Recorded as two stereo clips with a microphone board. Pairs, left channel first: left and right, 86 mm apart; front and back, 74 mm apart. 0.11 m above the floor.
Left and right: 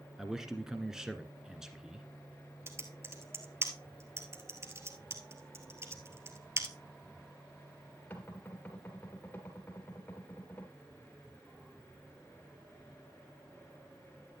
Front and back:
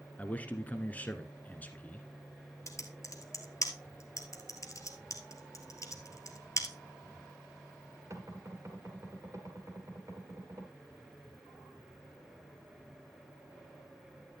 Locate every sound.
0.2 s a man speaking: 20° right, 1.3 m
2.7 s typing on a keyboard: 40° right, 1.4 m
8.1 s knocking: 155° left, 1.7 m